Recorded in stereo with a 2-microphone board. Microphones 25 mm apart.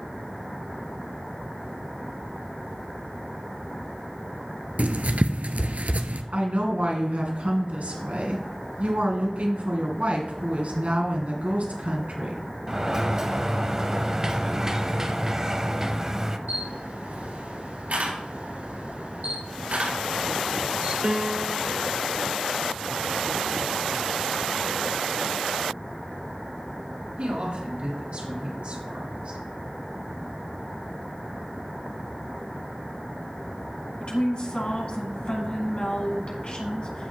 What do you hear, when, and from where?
4.8 s writing: 70° right (ahead or behind), 0.6 m
6.3 s a woman speaking: 60° right (ahead or behind), 2 m
12.7 s a sliding door: 20° right (ahead or behind), 0.6 m
16.5 s a camera shutter: 75° right (ahead or behind), 5 m
21.0 s a piano: 35° right (ahead or behind), 0.6 m
27.2 s a woman speaking: 60° right (ahead or behind), 2.5 m
34.0 s a woman speaking: 45° left (ahead or behind), 2.5 m